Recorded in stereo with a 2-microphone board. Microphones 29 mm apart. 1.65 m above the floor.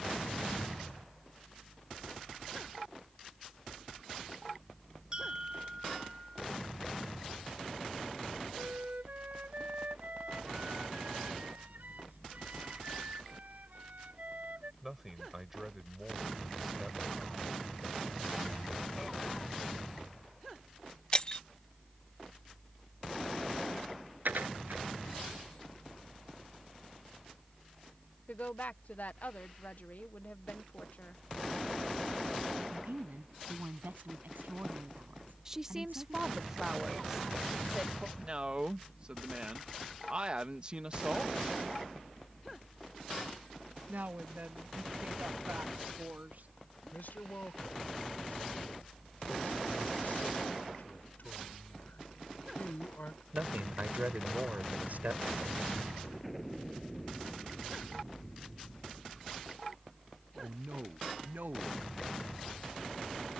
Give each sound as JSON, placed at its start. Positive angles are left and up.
{"t": 5.1, "sound": "a bell", "side_deg": -25}
{"t": 8.6, "sound": "a flute", "side_deg": -65}
{"t": 14.8, "sound": "a man speaking", "side_deg": -5}
{"t": 21.1, "sound": "breaking glass", "side_deg": 30}
{"t": 24.2, "sound": "dishes clattering", "side_deg": -90}
{"t": 28.3, "sound": "a woman speaking", "side_deg": 60}
{"t": 32.7, "sound": "a woman speaking", "side_deg": -85}
{"t": 35.5, "sound": "a woman speaking", "side_deg": -15}
{"t": 38.2, "sound": "a man speaking", "side_deg": -35}
{"t": 43.9, "sound": "a woman speaking", "side_deg": -70}
{"t": 46.9, "sound": "a man speaking", "side_deg": 80}
{"t": 53.3, "sound": "a man speaking", "side_deg": -65}
{"t": 56.0, "sound": "an explosion", "side_deg": 5}
{"t": 60.3, "sound": "a man speaking", "side_deg": -75}